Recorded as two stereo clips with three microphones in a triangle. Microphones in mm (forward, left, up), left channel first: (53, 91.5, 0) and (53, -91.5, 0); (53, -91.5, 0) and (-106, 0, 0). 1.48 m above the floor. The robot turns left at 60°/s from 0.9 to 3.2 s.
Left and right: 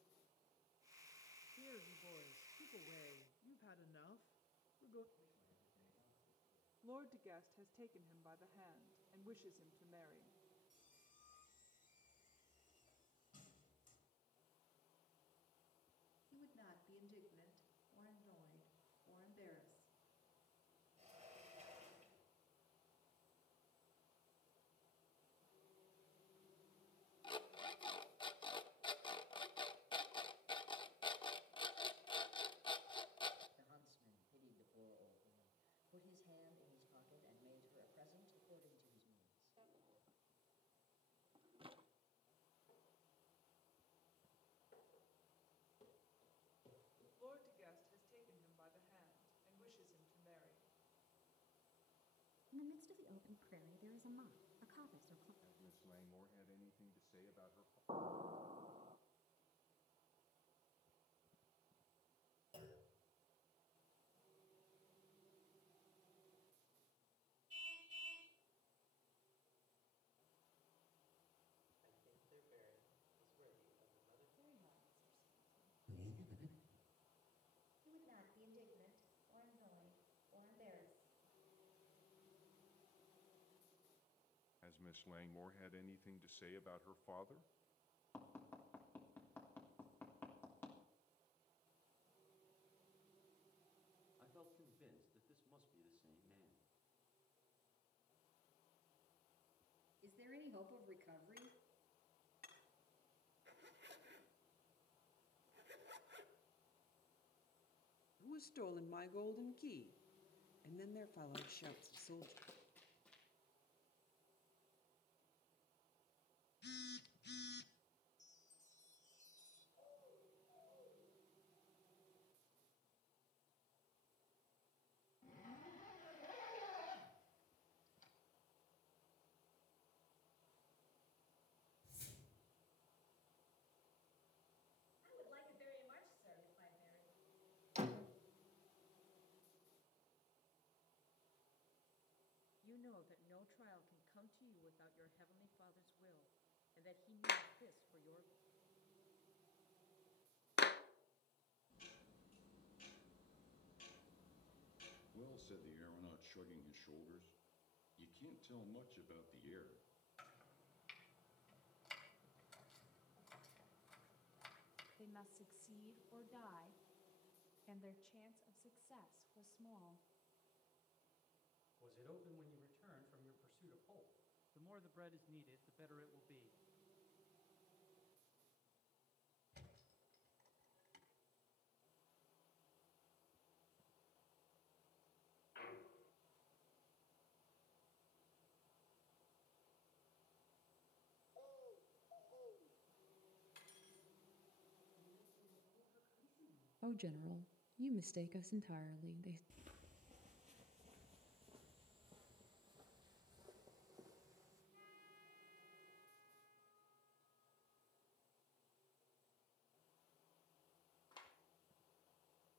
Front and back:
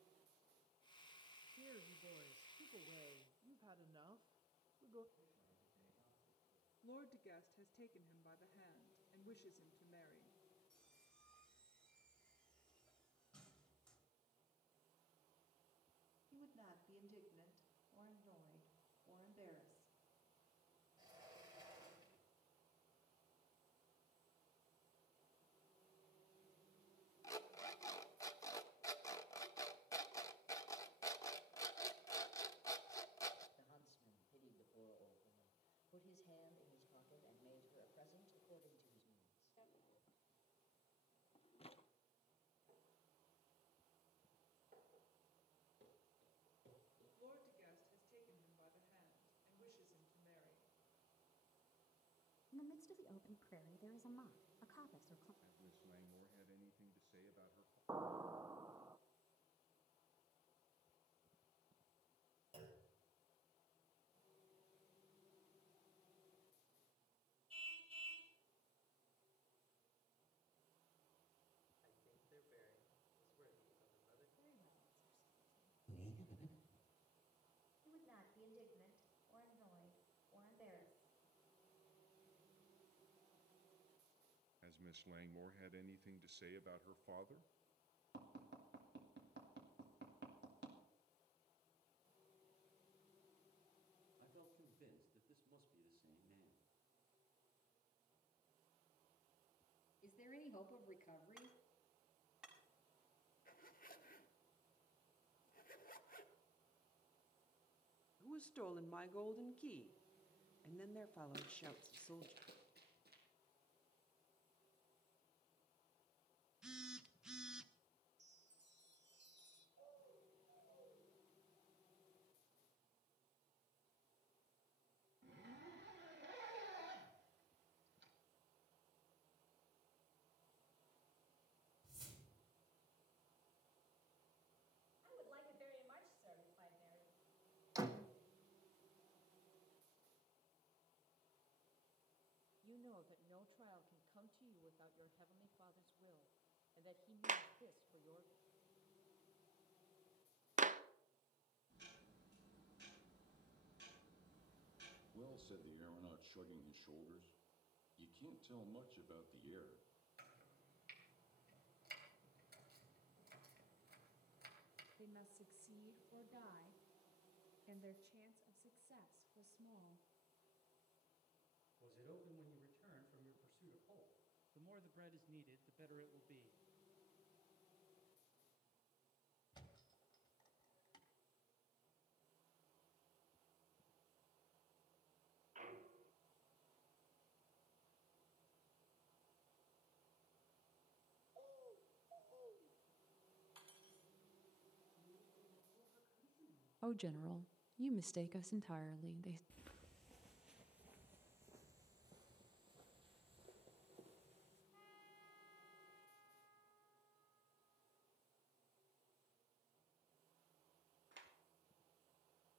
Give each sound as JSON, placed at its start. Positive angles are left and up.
{"t": 1.6, "sound": "a woman speaking", "azimuth_deg": -175, "distance_m": 0.6}
{"t": 5.2, "sound": "a man speaking", "azimuth_deg": 130, "distance_m": 9.0}
{"t": 6.8, "sound": "a woman speaking", "azimuth_deg": -15, "distance_m": 0.7}
{"t": 10.7, "sound": "a squeak", "azimuth_deg": 55, "distance_m": 1.5}
{"t": 16.3, "sound": "a woman speaking", "azimuth_deg": 100, "distance_m": 3.0}
{"t": 21.0, "sound": "a sliding door", "azimuth_deg": -145, "distance_m": 9.0}
{"t": 27.2, "sound": "an alarm clock", "azimuth_deg": 35, "distance_m": 0.9}
{"t": 33.6, "sound": "a man speaking", "azimuth_deg": -85, "distance_m": 2.5}
{"t": 39.6, "sound": "a drawer", "azimuth_deg": -55, "distance_m": 0.7}
{"t": 42.7, "sound": "a clink", "azimuth_deg": 120, "distance_m": 2.5}
{"t": 45.8, "sound": "running footsteps", "azimuth_deg": 140, "distance_m": 6.0}
{"t": 47.2, "sound": "a woman speaking", "azimuth_deg": 180, "distance_m": 5.5}
{"t": 52.5, "sound": "a woman speaking", "azimuth_deg": -105, "distance_m": 1.3}
{"t": 55.4, "sound": "a man speaking", "azimuth_deg": 160, "distance_m": 1.2}
{"t": 57.9, "sound": "an explosion", "azimuth_deg": -135, "distance_m": 0.6}
{"t": 62.5, "sound": "a clunk", "azimuth_deg": -150, "distance_m": 5.0}
{"t": 67.5, "sound": "a car horn", "azimuth_deg": 95, "distance_m": 4.0}
{"t": 71.8, "sound": "a man speaking", "azimuth_deg": -135, "distance_m": 6.0}
{"t": 74.4, "sound": "a woman speaking", "azimuth_deg": -150, "distance_m": 9.0}
{"t": 75.9, "sound": "breathing", "azimuth_deg": -85, "distance_m": 4.5}
{"t": 77.8, "sound": "a woman speaking", "azimuth_deg": -130, "distance_m": 7.5}
{"t": 84.6, "sound": "a man speaking", "azimuth_deg": 170, "distance_m": 0.7}
{"t": 88.1, "sound": "tapping", "azimuth_deg": 170, "distance_m": 3.5}
{"t": 94.2, "sound": "a man speaking", "azimuth_deg": -175, "distance_m": 3.5}
{"t": 100.0, "sound": "a woman speaking", "azimuth_deg": -75, "distance_m": 3.0}
{"t": 101.4, "sound": "hammering", "azimuth_deg": -125, "distance_m": 6.5}
{"t": 103.5, "sound": "a zipper", "azimuth_deg": -70, "distance_m": 1.2}
{"t": 108.2, "sound": "a woman speaking", "azimuth_deg": 55, "distance_m": 0.9}
{"t": 111.3, "sound": "running footsteps", "azimuth_deg": 145, "distance_m": 3.0}
{"t": 116.6, "sound": "a phone buzzing", "azimuth_deg": 65, "distance_m": 0.9}
{"t": 118.2, "sound": "a chime", "azimuth_deg": 135, "distance_m": 2.0}
{"t": 119.8, "sound": "a bird", "azimuth_deg": 135, "distance_m": 7.0}
{"t": 125.2, "sound": "a zipper", "azimuth_deg": 135, "distance_m": 2.5}
{"t": 131.8, "sound": "a whoosh", "azimuth_deg": 85, "distance_m": 4.5}
{"t": 135.0, "sound": "a woman speaking", "azimuth_deg": 95, "distance_m": 7.5}
{"t": 137.8, "sound": "a door slam", "azimuth_deg": -140, "distance_m": 1.6}
{"t": 142.6, "sound": "a woman speaking", "azimuth_deg": 90, "distance_m": 1.2}
{"t": 147.2, "sound": "a clap", "azimuth_deg": 110, "distance_m": 0.5}
{"t": 151.7, "sound": "ticking", "azimuth_deg": 130, "distance_m": 9.0}
{"t": 155.1, "sound": "a man speaking", "azimuth_deg": 90, "distance_m": 1.9}
{"t": 160.2, "sound": "chopping", "azimuth_deg": 175, "distance_m": 3.0}
{"t": 165.0, "sound": "a woman speaking", "azimuth_deg": 175, "distance_m": 1.9}
{"t": 171.8, "sound": "a man speaking", "azimuth_deg": 175, "distance_m": 6.0}
{"t": 174.6, "sound": "a man speaking", "azimuth_deg": -170, "distance_m": 1.2}
{"t": 179.5, "sound": "a thud", "azimuth_deg": -90, "distance_m": 2.0}
{"t": 185.6, "sound": "a clunk", "azimuth_deg": 110, "distance_m": 0.7}
{"t": 191.3, "sound": "a bird", "azimuth_deg": 100, "distance_m": 1.3}
{"t": 193.6, "sound": "cutlery clinking", "azimuth_deg": 90, "distance_m": 3.0}
{"t": 194.9, "sound": "a woman speaking", "azimuth_deg": 85, "distance_m": 6.5}
{"t": 196.8, "sound": "a woman speaking", "azimuth_deg": -120, "distance_m": 0.5}
{"t": 199.5, "sound": "footsteps", "azimuth_deg": -110, "distance_m": 2.0}
{"t": 204.7, "sound": "a trumpet", "azimuth_deg": -115, "distance_m": 3.5}
{"t": 211.1, "sound": "a clap", "azimuth_deg": 155, "distance_m": 2.5}